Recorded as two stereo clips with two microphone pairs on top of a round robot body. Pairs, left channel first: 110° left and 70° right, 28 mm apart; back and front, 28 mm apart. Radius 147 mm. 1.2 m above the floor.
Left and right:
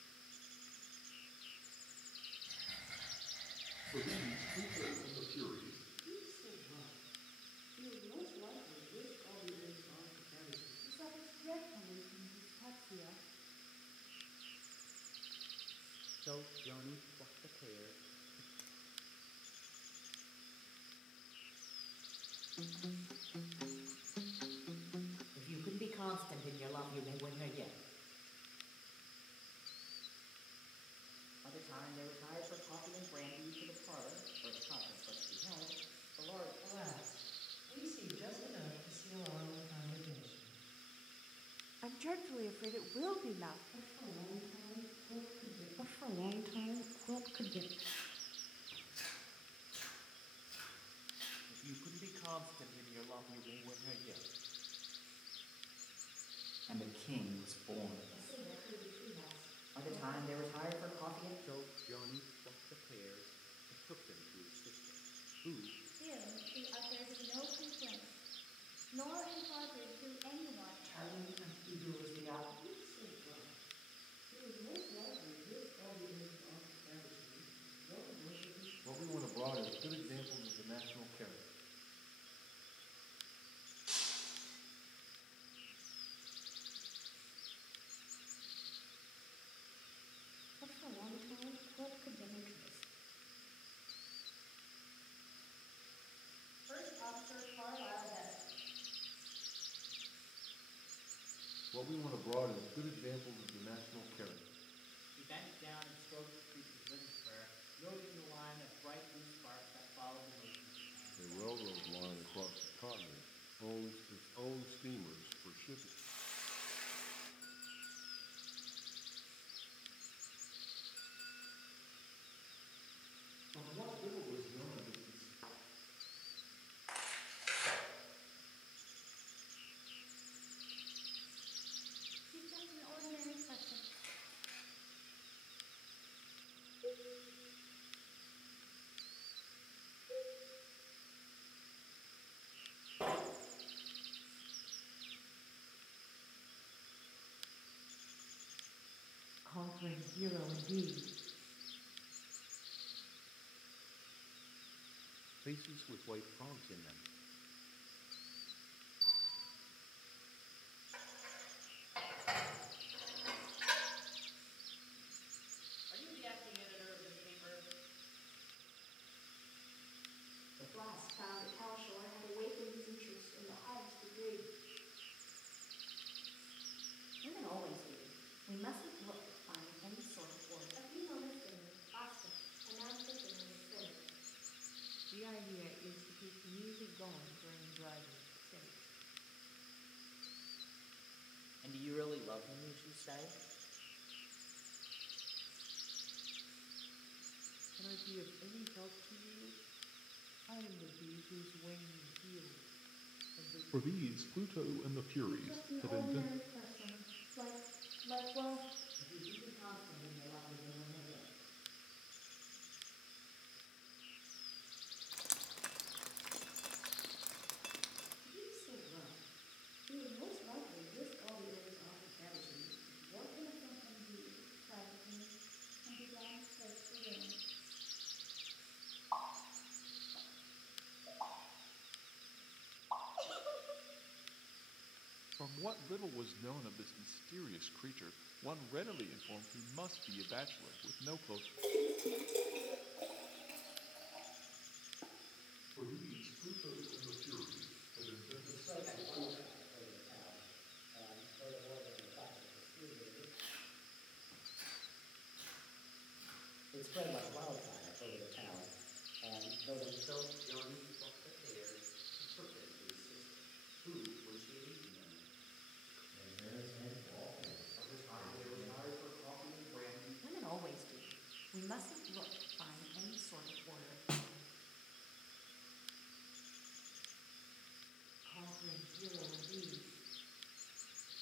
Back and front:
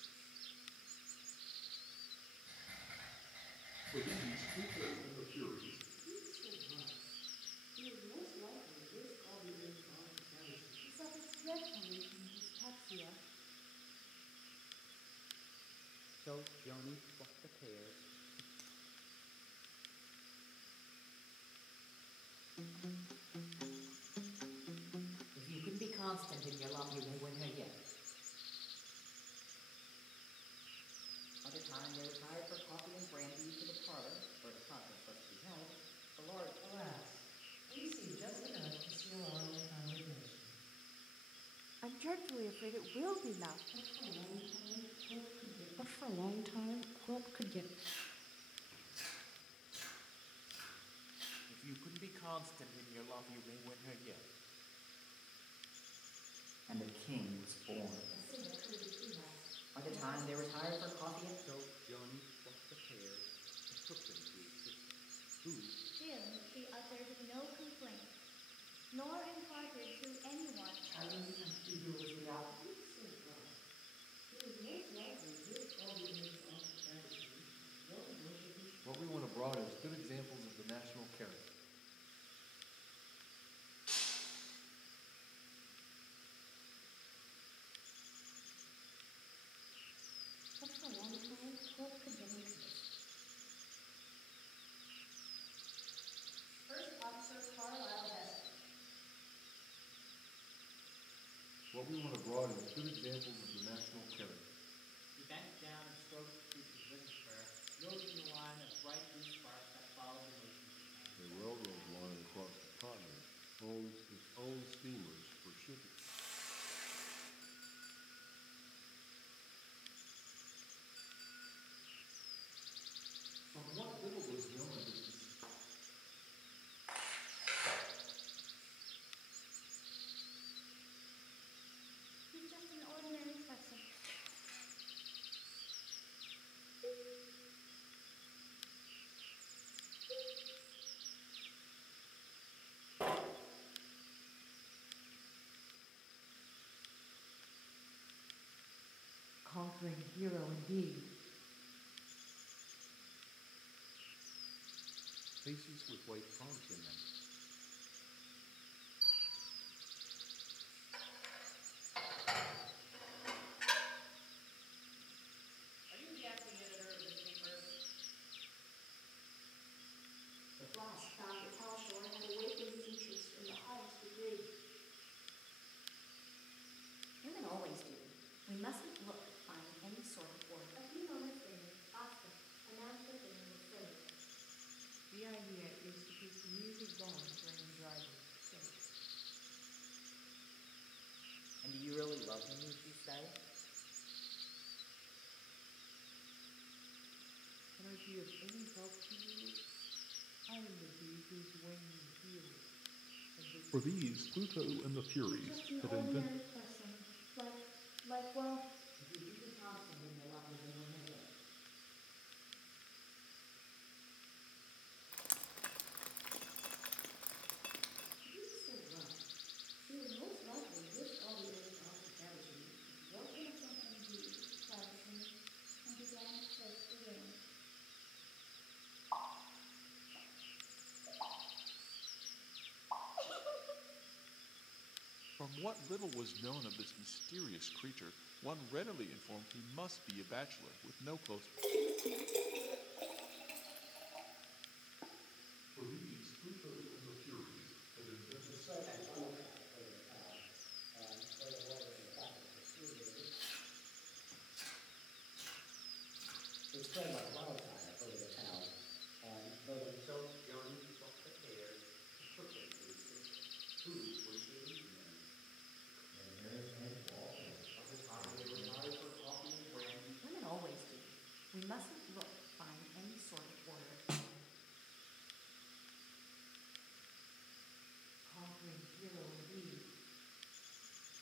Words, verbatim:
So Johnny fucked the pears. If you can be constant in your love, you may win her yet. Other time they retired for coffee and brandy to the parlor, where the conference was to be held. The Lord, alas, we see just enough to seal on the congregation. I'm dreadfully afraid it will be loud. But for a long time, Quilp could get. But for a long time, Quilp could get. If you can be constant in your love, you may win her yet. And a king was born. By the time they retired for coffee and so Johnny fucked the pears and took them to his sister, who still she uttered no complaint, nor imparted to anyone. Telling and eager was the opposite. What we want abroad is good examples of the national character. But for a long time, Quilp could get into this. First Officer Carlisle Best. What we want abroad is good examples of the national character. He bent down and stroked the creature's living spur, noting the line of bright blue sparks that followed the motion. The railroad line across the continent owns its own steamers for shipping. From what little was known of this. He's just an ordinary person. Conquering hero indeed. Faces with white fronts in them. Are you the acting editor of this paper? The Flash found that Talshore had awakened his interest in the highest degree. Women always do. We mustn't look to find any sort of order. A few moments later, Oscar announced that dinner was finished. The idea is to keep the music going during the driving stage. And do you really love him, as you say? Can I be of any help to you? I am the bee whose wings heal. For these, Pluto and the Furies had invented. Like, like, well, if you keep it constant in your love, you will never. From what little was known of this mysterious creature, one readily informed he must be a bachelor with no close. For these, Pluto and the Furies had invented the cycle for the town, and furthermore, the fact that the studio it spread like wildfire over the town, and though they so Johnny fucked the pears, he took them to his sister, who was the leading them. Women always do. We mustn't look to find any sort of order. Conquering hero indeed.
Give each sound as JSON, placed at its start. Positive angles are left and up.
{"t": 2.5, "sound": "breathing", "azimuth_deg": -15, "distance_m": 7.0}
{"t": 3.9, "sound": "a man speaking", "azimuth_deg": 110, "distance_m": 7.5}
{"t": 6.0, "sound": "a woman speaking", "azimuth_deg": 65, "distance_m": 3.5}
{"t": 10.8, "sound": "a woman speaking", "azimuth_deg": -40, "distance_m": 1.0}
{"t": 16.2, "sound": "a man speaking", "azimuth_deg": -130, "distance_m": 0.5}
{"t": 18.6, "sound": "a finger snap", "azimuth_deg": 110, "distance_m": 0.7}
{"t": 22.6, "sound": "a guitar", "azimuth_deg": 135, "distance_m": 0.6}
{"t": 25.4, "sound": "a woman speaking", "azimuth_deg": 85, "distance_m": 1.5}
{"t": 31.4, "sound": "a man speaking", "azimuth_deg": -140, "distance_m": 1.5}
{"t": 36.6, "sound": "a woman speaking", "azimuth_deg": -135, "distance_m": 6.0}
{"t": 41.8, "sound": "a woman speaking", "azimuth_deg": 0, "distance_m": 0.7}
{"t": 43.7, "sound": "a woman speaking", "azimuth_deg": 35, "distance_m": 7.5}
{"t": 45.8, "sound": "a woman speaking", "azimuth_deg": -90, "distance_m": 1.1}
{"t": 47.8, "sound": "chewing", "azimuth_deg": 60, "distance_m": 3.0}
{"t": 51.5, "sound": "a woman speaking", "azimuth_deg": -100, "distance_m": 1.2}
{"t": 56.7, "sound": "a man speaking", "azimuth_deg": 5, "distance_m": 1.5}
{"t": 58.1, "sound": "a woman speaking", "azimuth_deg": 15, "distance_m": 6.5}
{"t": 59.8, "sound": "a man speaking", "azimuth_deg": -45, "distance_m": 2.0}
{"t": 61.4, "sound": "a man speaking", "azimuth_deg": 135, "distance_m": 0.7}
{"t": 66.0, "sound": "a woman speaking", "azimuth_deg": -105, "distance_m": 1.7}
{"t": 70.8, "sound": "a woman speaking", "azimuth_deg": 5, "distance_m": 4.5}
{"t": 72.5, "sound": "a woman speaking", "azimuth_deg": -10, "distance_m": 7.0}
{"t": 78.8, "sound": "a man speaking", "azimuth_deg": -75, "distance_m": 1.1}
{"t": 83.9, "sound": "breaking glass", "azimuth_deg": -135, "distance_m": 2.5}
{"t": 90.6, "sound": "a woman speaking", "azimuth_deg": 175, "distance_m": 1.9}
{"t": 96.7, "sound": "a woman speaking", "azimuth_deg": 80, "distance_m": 6.5}
{"t": 101.7, "sound": "a man speaking", "azimuth_deg": 100, "distance_m": 0.9}
{"t": 105.2, "sound": "a man speaking", "azimuth_deg": 100, "distance_m": 2.5}
{"t": 111.2, "sound": "a man speaking", "azimuth_deg": 105, "distance_m": 0.5}
{"t": 116.0, "sound": "a hiss", "azimuth_deg": 70, "distance_m": 1.2}
{"t": 117.4, "sound": "a clink", "azimuth_deg": 120, "distance_m": 6.5}
{"t": 123.5, "sound": "a man speaking", "azimuth_deg": -40, "distance_m": 3.5}
{"t": 125.4, "sound": "a thud", "azimuth_deg": 145, "distance_m": 1.4}
{"t": 126.9, "sound": "tearing paper", "azimuth_deg": 30, "distance_m": 4.0}
{"t": 132.3, "sound": "a woman speaking", "azimuth_deg": -125, "distance_m": 1.8}
{"t": 133.9, "sound": "a camera shutter", "azimuth_deg": 110, "distance_m": 1.1}
{"t": 136.8, "sound": "a cowbell", "azimuth_deg": -65, "distance_m": 0.7}
{"t": 140.1, "sound": "a cowbell", "azimuth_deg": 140, "distance_m": 5.0}
{"t": 143.0, "sound": "knocking", "azimuth_deg": -35, "distance_m": 0.8}
{"t": 149.4, "sound": "a woman speaking", "azimuth_deg": -55, "distance_m": 1.1}
{"t": 155.4, "sound": "a man speaking", "azimuth_deg": 110, "distance_m": 0.5}
{"t": 159.0, "sound": "a bell", "azimuth_deg": 40, "distance_m": 1.4}
{"t": 160.9, "sound": "dishes clattering", "azimuth_deg": -110, "distance_m": 3.0}
{"t": 165.9, "sound": "a woman speaking", "azimuth_deg": 60, "distance_m": 2.5}
{"t": 170.6, "sound": "a woman speaking", "azimuth_deg": 90, "distance_m": 5.0}
{"t": 177.2, "sound": "a woman speaking", "azimuth_deg": -80, "distance_m": 2.5}
{"t": 180.8, "sound": "a woman speaking", "azimuth_deg": 55, "distance_m": 4.5}
{"t": 185.1, "sound": "a woman speaking", "azimuth_deg": 90, "distance_m": 1.0}
{"t": 191.6, "sound": "a man speaking", "azimuth_deg": -175, "distance_m": 1.4}
{"t": 197.8, "sound": "a woman speaking", "azimuth_deg": 45, "distance_m": 1.0}
{"t": 203.7, "sound": "a man speaking", "azimuth_deg": -25, "distance_m": 0.5}
{"t": 205.3, "sound": "a woman speaking", "azimuth_deg": -110, "distance_m": 2.5}
{"t": 209.0, "sound": "a woman speaking", "azimuth_deg": 15, "distance_m": 4.0}
{"t": 215.1, "sound": "dripping", "azimuth_deg": -145, "distance_m": 0.7}
{"t": 218.2, "sound": "a woman speaking", "azimuth_deg": 20, "distance_m": 2.5}
{"t": 223.4, "sound": "a woman speaking", "azimuth_deg": -115, "distance_m": 2.5}
{"t": 229.1, "sound": "a pop", "azimuth_deg": 170, "distance_m": 1.6}
{"t": 233.2, "sound": "a giggle", "azimuth_deg": -140, "distance_m": 0.7}
{"t": 235.4, "sound": "a man speaking", "azimuth_deg": -110, "distance_m": 0.5}
{"t": 241.6, "sound": "a splash", "azimuth_deg": -60, "distance_m": 0.8}
{"t": 245.8, "sound": "a man speaking", "azimuth_deg": 55, "distance_m": 5.5}
{"t": 248.4, "sound": "a man speaking", "azimuth_deg": 35, "distance_m": 7.0}
{"t": 253.3, "sound": "chewing", "azimuth_deg": -75, "distance_m": 2.5}
{"t": 256.7, "sound": "a man speaking", "azimuth_deg": 100, "distance_m": 2.0}
{"t": 260.0, "sound": "a man speaking", "azimuth_deg": 5, "distance_m": 5.0}
{"t": 266.1, "sound": "a man speaking", "azimuth_deg": -20, "distance_m": 6.5}
{"t": 267.8, "sound": "a man speaking", "azimuth_deg": 0, "distance_m": 6.5}
{"t": 270.2, "sound": "a woman speaking", "azimuth_deg": 5, "distance_m": 1.2}
{"t": 274.1, "sound": "a snare drum", "azimuth_deg": 65, "distance_m": 0.7}
{"t": 278.2, "sound": "a woman speaking", "azimuth_deg": 110, "distance_m": 4.5}